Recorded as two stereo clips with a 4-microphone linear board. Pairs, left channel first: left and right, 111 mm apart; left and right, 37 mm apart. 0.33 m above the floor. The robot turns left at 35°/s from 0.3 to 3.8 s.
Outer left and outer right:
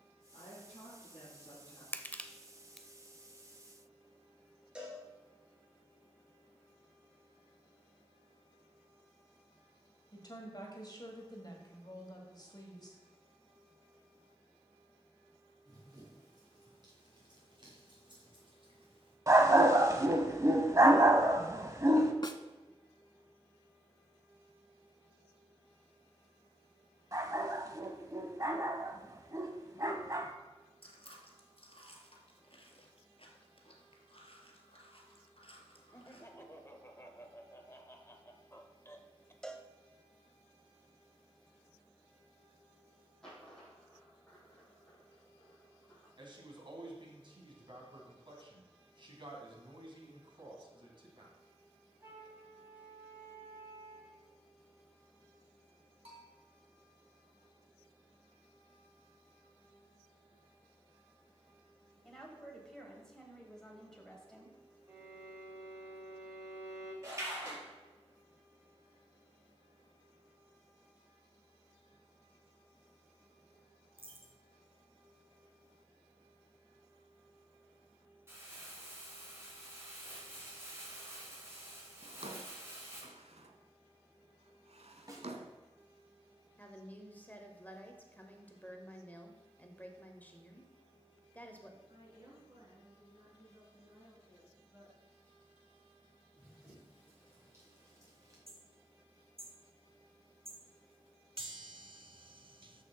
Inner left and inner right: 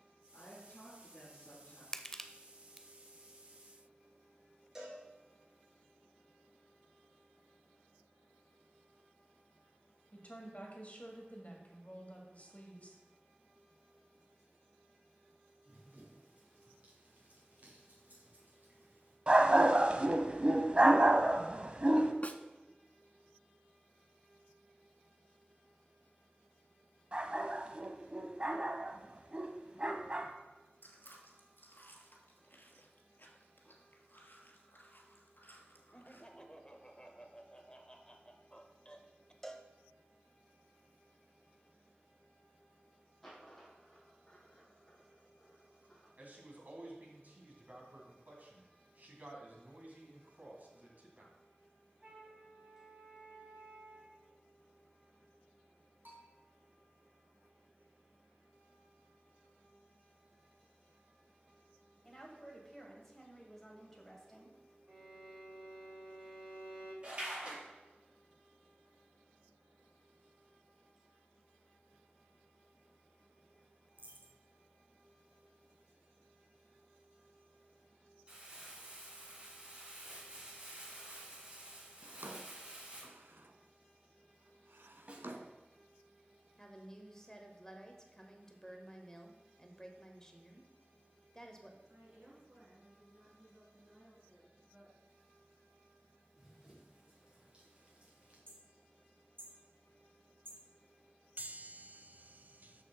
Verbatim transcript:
I've talked to them sometimes. He turned back his shirt at the neck and rolled up the sleeves. As she was always being teased about her complexion, she got as noisy and cross as a titmouse. In outward appearance, Henry was uninteresting. A new set of Luddites coming to burn my mill and break my machinery. That is what my young plan did not give up the Nile tales, but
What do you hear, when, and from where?
0.3 s a woman speaking: 95° left, 4.5 m; by 1.8 s 40° left, 4.5 m
1.9 s crushing: 20° left (ahead or behind), 0.5 m; by 2.9 s 5° right (ahead or behind), 0.5 m
4.8 s a cowbell: 10° right (ahead or behind), 2.5 m
10.1 s a woman speaking: 40° left (ahead or behind), 1.7 m
15.7 s running footsteps: 35° right (ahead or behind), 4.5 m; by 19.2 s 50° right (ahead or behind), 3 m
19.3 s a dog barking: 30° right (ahead or behind), 0.7 m
22.2 s a snare drum: 40° left (ahead or behind), 0.6 m
27.1 s a dog barking: 30° right (ahead or behind), 0.7 m
30.8 s chewing: 60° left (ahead or behind), 1.3 m
35.9 s laughter: 25° left (ahead or behind), 0.9 m
39.4 s a cowbell: 5° left (ahead or behind), 0.7 m
43.2 s a dropped coin: 5° left (ahead or behind), 3.5 m
46.2 s a man speaking: 50° right (ahead or behind), 2.5 m
52.0 s a flute: 30° right (ahead or behind), 3 m
56.0 s a bell: 65° right (ahead or behind), 2.5 m
62.0 s a woman speaking: 5° left (ahead or behind), 1.6 m
64.9 s a violin: 25° right (ahead or behind), 4.5 m
67.0 s a splash: 25° right (ahead or behind), 4.5 m
74.0 s a dropped coin: 55° right (ahead or behind), 1.6 m
78.3 s crumpling: 25° right (ahead or behind), 3.5 m
82.0 s a drawer: 85° right, 0.8 m
85.1 s a snare drum: 35° right (ahead or behind), 1.6 m
86.6 s a woman speaking: 15° left (ahead or behind), 1.0 m
91.9 s a woman speaking: 35° right (ahead or behind), 4 m
96.4 s running footsteps: 10° right (ahead or behind), 4.5 m; by 98.4 s 35° right (ahead or behind), 3 m
98.5 s hammering: 65° right (ahead or behind), 3 m
101.4 s a chime: 50° right (ahead or behind), 0.5 m